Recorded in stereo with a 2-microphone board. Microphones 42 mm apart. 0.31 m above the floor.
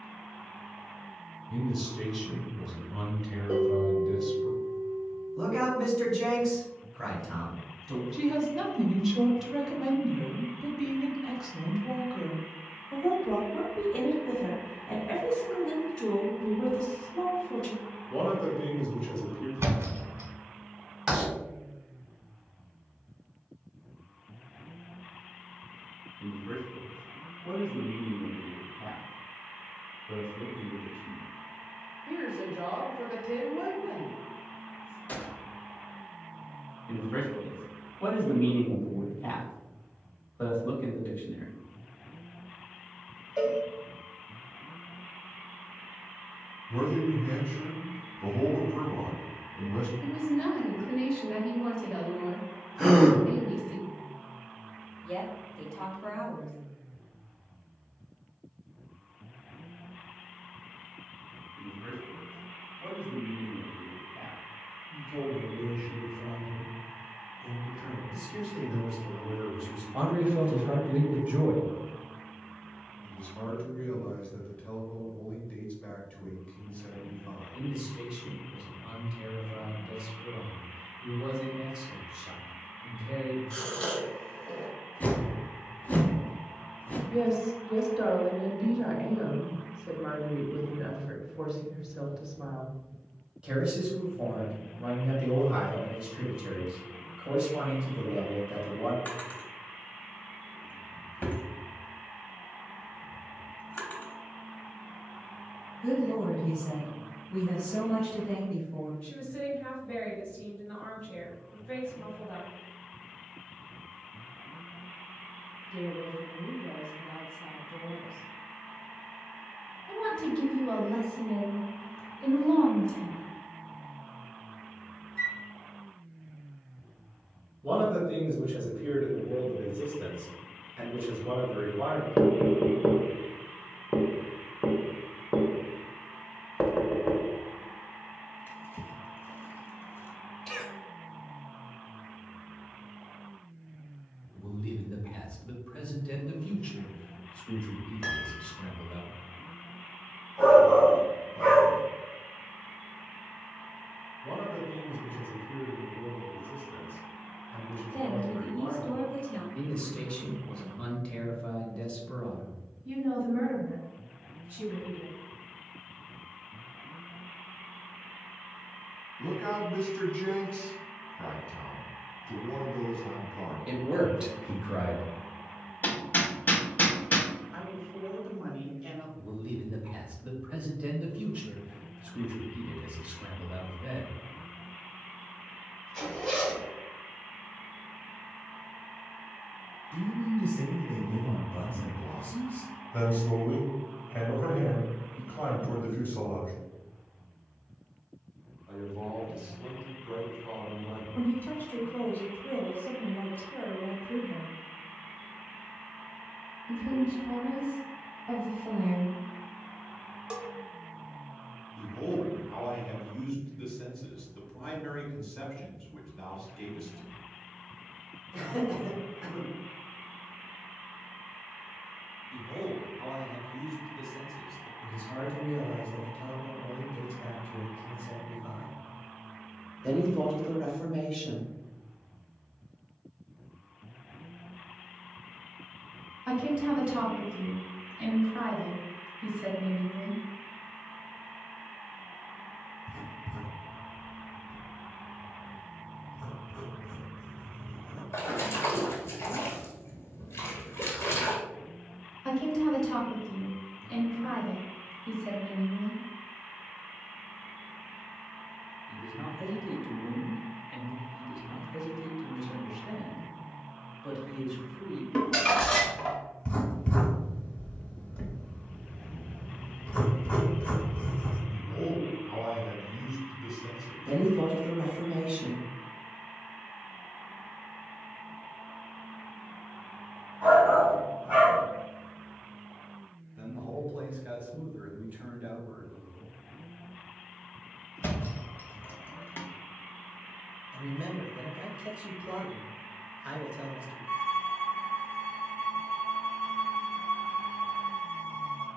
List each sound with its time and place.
1.5 s a man speaking: 5° right (ahead or behind), 1.2 m
3.5 s a bell: 30° right (ahead or behind), 1.5 m
5.4 s a man speaking: 5° right (ahead or behind), 2.0 m
8.1 s a woman speaking: 10° right (ahead or behind), 0.9 m
12.9 s a woman speaking: 15° left (ahead or behind), 1.1 m
18.1 s a man speaking: 20° left (ahead or behind), 1.0 m
19.6 s a thud: 90° right, 0.5 m
21.1 s writing: 15° right (ahead or behind), 1.6 m
26.2 s a man speaking: 25° left (ahead or behind), 1.6 m
32.1 s a woman speaking: 20° right (ahead or behind), 0.9 m
35.1 s a gunshot: 35° left (ahead or behind), 0.6 m
36.9 s a man speaking: 35° left (ahead or behind), 1.1 m
43.4 s a cowbell: 15° right (ahead or behind), 1.0 m
46.7 s a man speaking: 20° left (ahead or behind), 1.5 m
50.0 s a woman speaking: 15° left (ahead or behind), 1.2 m
52.8 s a gasp: 5° right (ahead or behind), 1.3 m
55.0 s a woman speaking: 15° left (ahead or behind), 1.0 m
61.6 s a man speaking: 30° right (ahead or behind), 1.7 m
64.9 s a man speaking: 15° right (ahead or behind), 1.1 m
68.1 s a man speaking: 5° right (ahead or behind), 1.7 m
69.9 s a man speaking: 30° right (ahead or behind), 1.0 m
73.0 s a man speaking: 25° left (ahead or behind), 1.0 m
77.5 s a man speaking: 20° right (ahead or behind), 1.3 m
83.5 s a gasp: 15° left (ahead or behind), 1.1 m
85.0 s a whoosh: 35° left (ahead or behind), 0.6 m
87.1 s a woman speaking: 15° right (ahead or behind), 0.8 m
93.4 s a man speaking: 25° right (ahead or behind), 1.4 m
99.0 s a drawer: 40° left (ahead or behind), 0.8 m
105.8 s a woman speaking: 15° left (ahead or behind), 1.6 m
109.0 s a woman speaking: 20° left (ahead or behind), 1.6 m
115.7 s a woman speaking: 20° left (ahead or behind), 1.8 m
119.9 s a woman speaking: 20° left (ahead or behind), 1.1 m
125.2 s a flute: 15° left (ahead or behind), 0.7 m
127.6 s a man speaking: 30° right (ahead or behind), 1.8 m
132.2 s knocking: 15° left (ahead or behind), 0.5 m
138.5 s a drawer: 60° left (ahead or behind), 0.9 m
140.5 s a cough: 5° left (ahead or behind), 0.9 m
144.3 s a man speaking: 20° left (ahead or behind), 0.9 m
148.0 s a chime: 20° left (ahead or behind), 1.3 m
150.4 s a shout: 15° left (ahead or behind), 1.6 m
154.2 s a man speaking: 40° left (ahead or behind), 1.9 m
157.9 s a woman speaking: 30° left (ahead or behind), 1.0 m
159.6 s a man speaking: 20° left (ahead or behind), 0.9 m
162.8 s a woman speaking: 30° right (ahead or behind), 1.9 m
169.2 s a man speaking: 25° left (ahead or behind), 1.6 m
173.7 s a man speaking: 20° right (ahead or behind), 1.0 m
175.8 s hammering: 45° left (ahead or behind), 0.6 m
177.5 s a woman speaking: 15° right (ahead or behind), 1.3 m
179.2 s a man speaking: 30° right (ahead or behind), 1.0 m
185.9 s a zipper: 5° left (ahead or behind), 2.0 m
189.9 s a man speaking: 30° left (ahead or behind), 1.2 m
192.9 s a man speaking: 45° left (ahead or behind), 1.5 m
198.7 s a man speaking: 25° right (ahead or behind), 1.3 m
201.2 s a woman speaking: 45° left (ahead or behind), 1.1 m
206.7 s a woman speaking: 35° right (ahead or behind), 1.4 m
210.3 s a bell: 25° right (ahead or behind), 0.7 m
211.8 s a man speaking: 5° left (ahead or behind), 1.6 m
218.3 s laughter: 15° right (ahead or behind), 1.5 m
222.3 s a man speaking: 5° left (ahead or behind), 1.1 m
224.8 s a man speaking: 20° left (ahead or behind), 1.3 m
229.8 s a woman speaking: 10° left (ahead or behind), 1.3 m
236.3 s a woman speaking: 25° right (ahead or behind), 1.3 m
242.9 s writing: 20° left (ahead or behind), 1.4 m
248.1 s a splash: 85° left, 1.2 m
252.2 s a woman speaking: 15° left (ahead or behind), 1.0 m
258.9 s a man speaking: 15° right (ahead or behind), 0.9 m
265.1 s crumpling: 15° left (ahead or behind), 1.0 m
266.4 s writing: 30° left (ahead or behind), 0.9 m
271.5 s a man speaking: centre (ahead or behind), 1.7 m
274.1 s a woman speaking: 20° right (ahead or behind), 1.2 m
280.4 s a shout: 30° right (ahead or behind), 1.9 m
283.4 s a man speaking: 40° right (ahead or behind), 1.2 m
288.0 s a thud: 50° left (ahead or behind), 0.7 m
290.7 s a man speaking: 30° right (ahead or behind), 0.9 m
294.1 s a violin: 50° left (ahead or behind), 1.2 m